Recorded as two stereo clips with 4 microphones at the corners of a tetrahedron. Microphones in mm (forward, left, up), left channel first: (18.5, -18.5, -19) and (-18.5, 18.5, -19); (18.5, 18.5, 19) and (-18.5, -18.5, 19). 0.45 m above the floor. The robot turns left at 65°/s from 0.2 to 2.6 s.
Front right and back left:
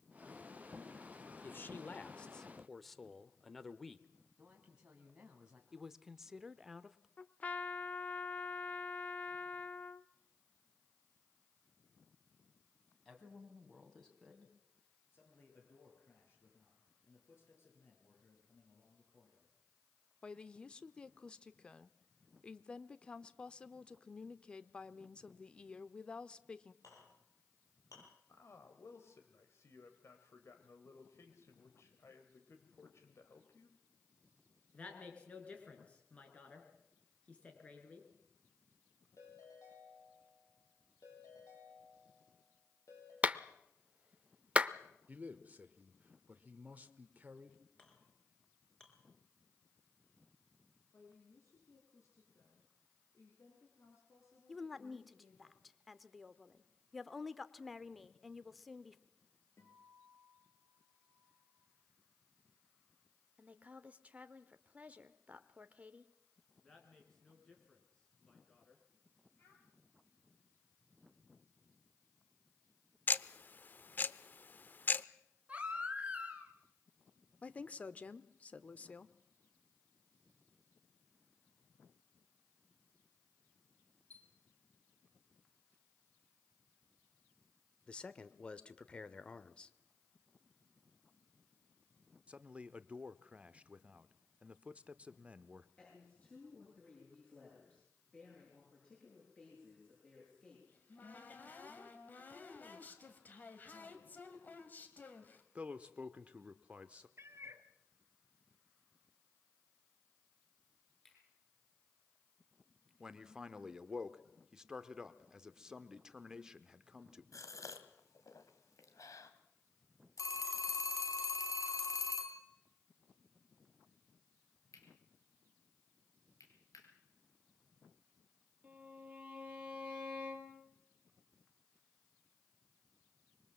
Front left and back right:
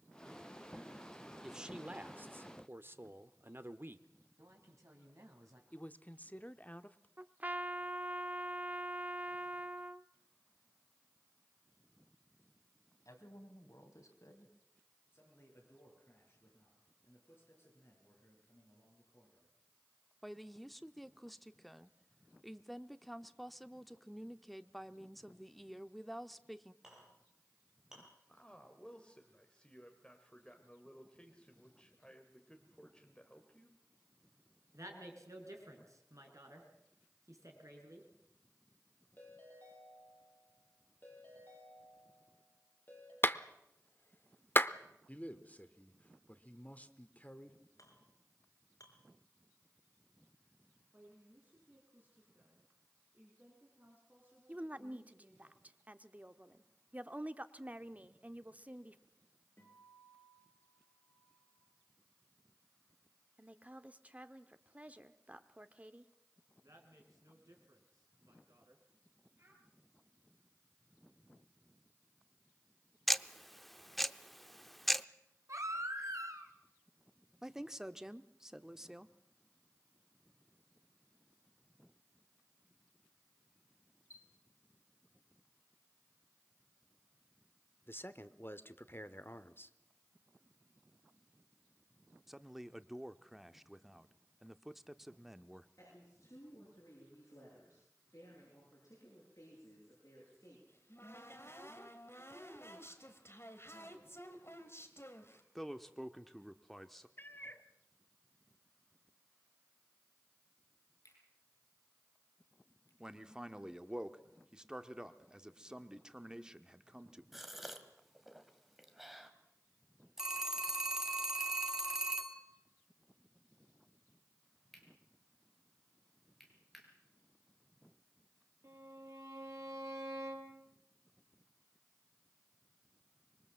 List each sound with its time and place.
1.4 s a man speaking: 55° right, 1.0 m; by 4.1 s 130° right, 1.0 m
4.4 s a man speaking: 155° right, 3 m
5.7 s a woman speaking: 60° left, 0.8 m
7.2 s a trumpet: 90° right, 0.6 m
13.1 s a woman speaking: 35° left, 3 m
15.1 s a man speaking: 5° right, 9 m
20.2 s a woman speaking: 45° right, 0.7 m
26.8 s a clink: 55° right, 9.5 m
28.3 s a man speaking: 30° right, 2 m
34.7 s a woman speaking: 115° right, 4.5 m
39.2 s a ringtone: 15° right, 7 m
43.2 s a clap: 75° left, 0.7 m
45.1 s a man speaking: 95° left, 1.3 m
47.8 s a clink: 30° left, 4.5 m
50.9 s a woman speaking: 75° right, 4.5 m
54.5 s a woman speaking: 140° right, 0.9 m
59.6 s a guitar: 10° right, 8 m
63.4 s a woman speaking: straight behind, 0.9 m
66.6 s a woman speaking: 120° right, 4.5 m
69.4 s a child speaking: 95° right, 9.5 m
73.1 s ticking: 45° right, 0.6 m
75.5 s a baby crying: 160° right, 2.5 m
77.4 s a woman speaking: 65° right, 0.8 m
84.1 s a chime: 15° left, 3.5 m
87.9 s a man speaking: 15° left, 1.0 m
92.3 s a man speaking: 150° left, 0.8 m
95.8 s a woman speaking: 20° left, 8 m
100.7 s a cupboard door: 10° left, 2.5 m
105.5 s a man speaking: 130° left, 0.9 m
107.2 s a cat meowing: 95° left, 1.1 m
111.0 s cutlery clinking: 30° left, 10 m
113.0 s a man speaking: 175° right, 1.1 m
117.3 s a gasp: 50° right, 1.9 m
120.2 s a phone ringing: 55° right, 2.5 m
124.7 s cutlery clinking: 45° right, 5 m
128.6 s a violin: 160° right, 3.5 m